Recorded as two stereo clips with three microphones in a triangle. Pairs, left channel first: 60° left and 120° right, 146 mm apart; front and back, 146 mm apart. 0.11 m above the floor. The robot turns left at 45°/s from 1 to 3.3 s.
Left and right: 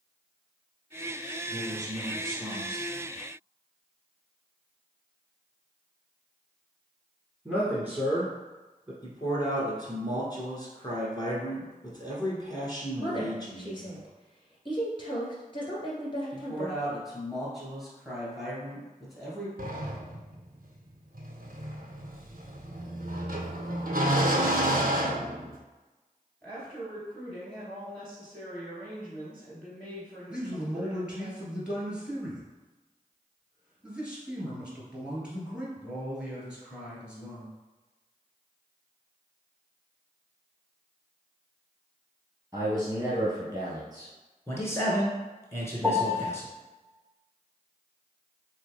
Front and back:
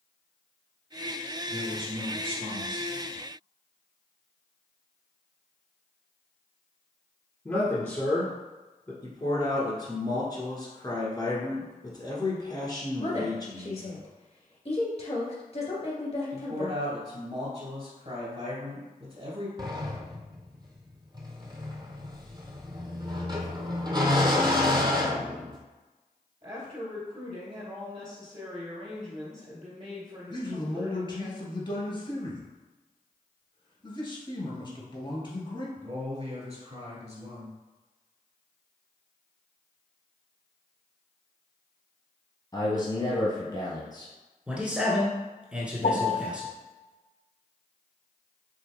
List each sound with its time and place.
1.5 s a man speaking: 150° right, 1.3 m; by 2.9 s 145° left, 1.3 m
7.5 s a man speaking: 55° right, 1.3 m
9.0 s a man speaking: 35° left, 1.3 m
13.0 s a woman speaking: 20° left, 1.8 m
16.3 s a man speaking: 150° left, 2.0 m
19.6 s a sliding door: 120° right, 0.8 m
26.4 s a woman speaking: 145° left, 1.9 m
30.3 s a man speaking: 40° right, 1.7 m
35.8 s a man speaking: 160° left, 1.9 m
42.5 s a man speaking: 45° right, 1.8 m
44.5 s a man speaking: 110° left, 1.3 m
45.8 s a piano: 25° right, 0.7 m